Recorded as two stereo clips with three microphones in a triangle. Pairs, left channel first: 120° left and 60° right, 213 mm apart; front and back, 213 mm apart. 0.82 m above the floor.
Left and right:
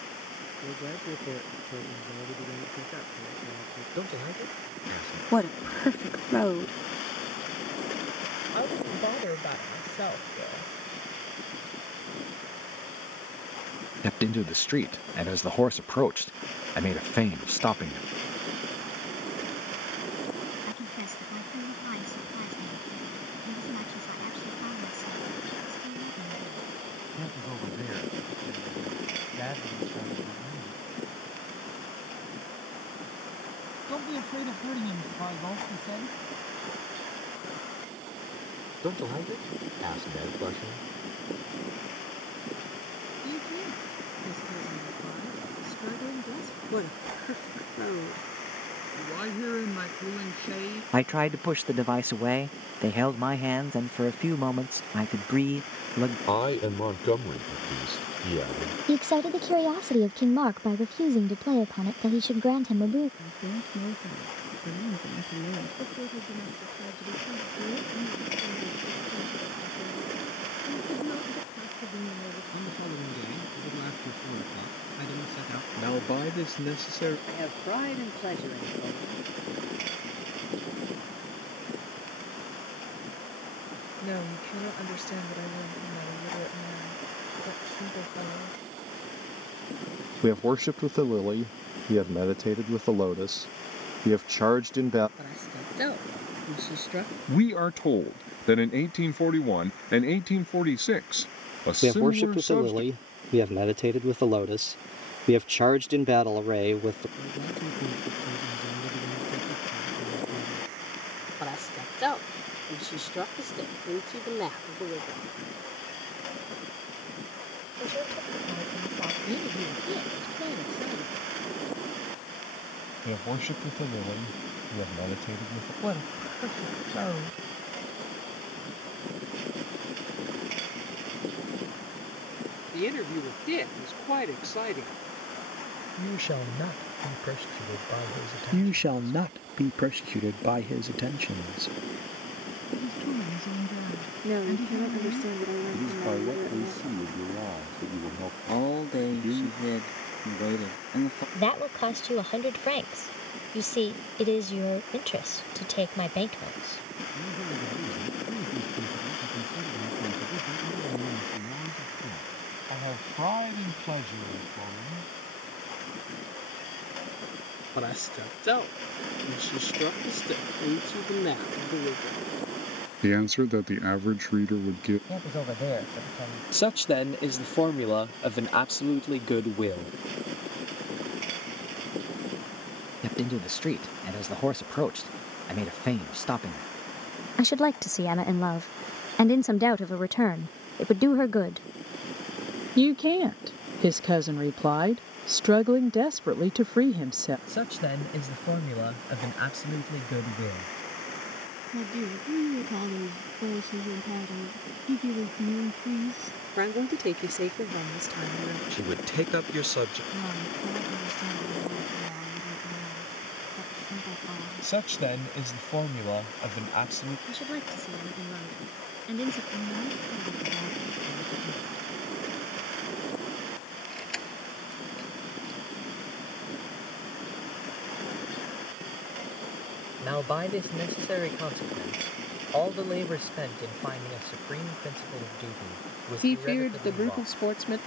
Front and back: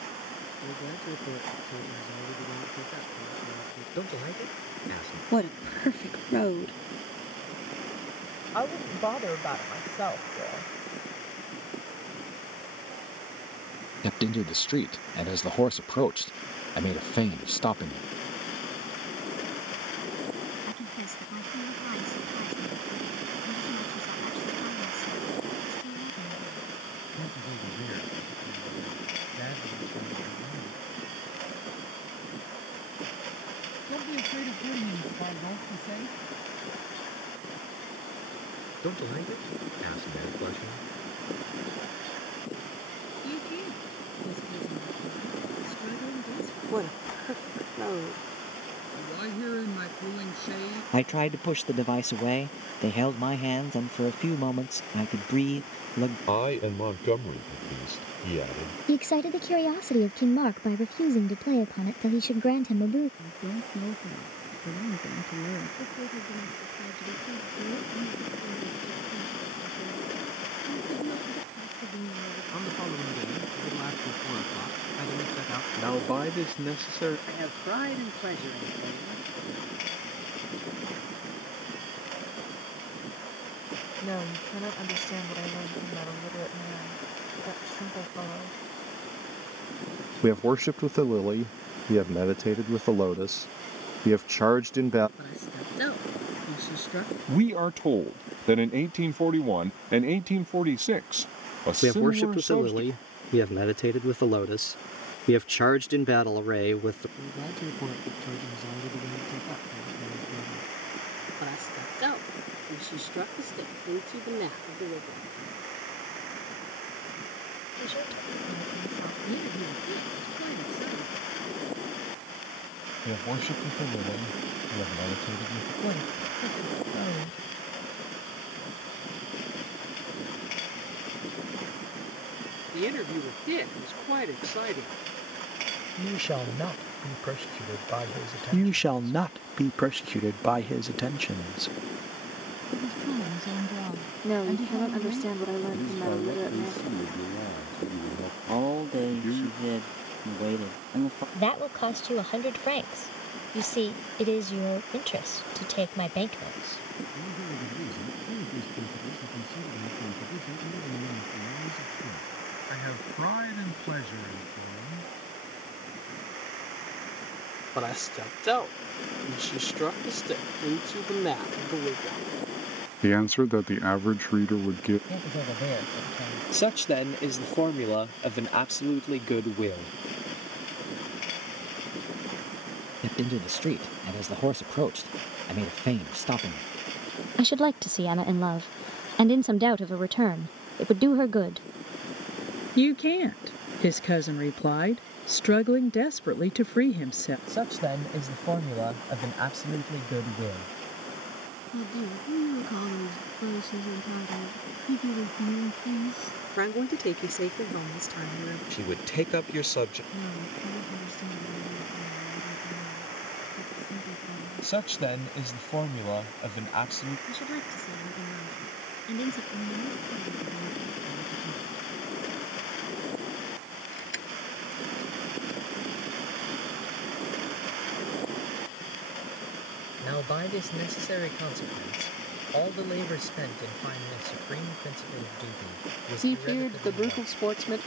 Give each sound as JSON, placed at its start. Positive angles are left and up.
{"t": 0.6, "sound": "a man speaking", "azimuth_deg": 40}
{"t": 4.0, "sound": "a man speaking", "azimuth_deg": -30}
{"t": 5.3, "sound": "a woman speaking", "azimuth_deg": 40}
{"t": 8.5, "sound": "a woman speaking", "azimuth_deg": 80}
{"t": 14.0, "sound": "a man speaking", "azimuth_deg": 45}
{"t": 20.7, "sound": "a woman speaking", "azimuth_deg": -30}
{"t": 27.2, "sound": "a man speaking", "azimuth_deg": 35}
{"t": 33.9, "sound": "a man speaking", "azimuth_deg": 50}
{"t": 38.8, "sound": "a man speaking", "azimuth_deg": 10}
{"t": 43.2, "sound": "a woman speaking", "azimuth_deg": 45}
{"t": 46.7, "sound": "a woman speaking", "azimuth_deg": 100}
{"t": 49.0, "sound": "a woman speaking", "azimuth_deg": 35}
{"t": 50.9, "sound": "a man speaking", "azimuth_deg": 15}
{"t": 56.3, "sound": "a man speaking", "azimuth_deg": 55}
{"t": 58.9, "sound": "a woman speaking", "azimuth_deg": 5}
{"t": 63.2, "sound": "a woman speaking", "azimuth_deg": 65}
{"t": 65.8, "sound": "a woman speaking", "azimuth_deg": 45}
{"t": 72.5, "sound": "a man speaking", "azimuth_deg": 80}
{"t": 75.8, "sound": "a man speaking", "azimuth_deg": 100}
{"t": 77.3, "sound": "a man speaking", "azimuth_deg": 165}
{"t": 84.0, "sound": "a woman speaking", "azimuth_deg": 75}
{"t": 90.2, "sound": "a man speaking", "azimuth_deg": -115}
{"t": 95.2, "sound": "a man speaking", "azimuth_deg": -15}
{"t": 97.3, "sound": "a man speaking", "azimuth_deg": 135}
{"t": 101.8, "sound": "a man speaking", "azimuth_deg": -5}
{"t": 107.2, "sound": "a man speaking", "azimuth_deg": 85}
{"t": 111.4, "sound": "a man speaking", "azimuth_deg": -150}
{"t": 117.8, "sound": "a woman speaking", "azimuth_deg": 15}
{"t": 119.2, "sound": "a woman speaking", "azimuth_deg": 10}
{"t": 123.0, "sound": "a man speaking", "azimuth_deg": 60}
{"t": 125.8, "sound": "a woman speaking", "azimuth_deg": 35}
{"t": 132.7, "sound": "a woman speaking", "azimuth_deg": 160}
{"t": 136.0, "sound": "a man speaking", "azimuth_deg": 90}
{"t": 138.5, "sound": "a man speaking", "azimuth_deg": -90}
{"t": 142.7, "sound": "a woman speaking", "azimuth_deg": 105}
{"t": 144.2, "sound": "a woman speaking", "azimuth_deg": -90}
{"t": 145.7, "sound": "a man speaking", "azimuth_deg": -5}
{"t": 148.5, "sound": "a man speaking", "azimuth_deg": 135}
{"t": 151.3, "sound": "a woman speaking", "azimuth_deg": 60}
{"t": 157.2, "sound": "a man speaking", "azimuth_deg": 45}
{"t": 162.7, "sound": "a man speaking", "azimuth_deg": 0}
{"t": 167.8, "sound": "a man speaking", "azimuth_deg": 90}
{"t": 173.0, "sound": "a man speaking", "azimuth_deg": -80}
{"t": 175.1, "sound": "a man speaking", "azimuth_deg": 45}
{"t": 176.5, "sound": "a man speaking", "azimuth_deg": 55}
{"t": 183.0, "sound": "a man speaking", "azimuth_deg": -160}
{"t": 187.4, "sound": "a woman speaking", "azimuth_deg": 170}
{"t": 192.8, "sound": "a woman speaking", "azimuth_deg": 10}
{"t": 197.5, "sound": "a man speaking", "azimuth_deg": 105}
{"t": 201.7, "sound": "a woman speaking", "azimuth_deg": -5}
{"t": 206.6, "sound": "a woman speaking", "azimuth_deg": -20}
{"t": 208.7, "sound": "a man speaking", "azimuth_deg": -45}
{"t": 210.1, "sound": "a woman speaking", "azimuth_deg": 30}
{"t": 214.6, "sound": "a man speaking", "azimuth_deg": 60}
{"t": 217.3, "sound": "a woman speaking", "azimuth_deg": 30}
{"t": 219.5, "sound": "a woman speaking", "azimuth_deg": 50}
{"t": 223.9, "sound": "keys jangling", "azimuth_deg": 30}
{"t": 230.0, "sound": "a man speaking", "azimuth_deg": 25}
{"t": 236.2, "sound": "a woman speaking", "azimuth_deg": 70}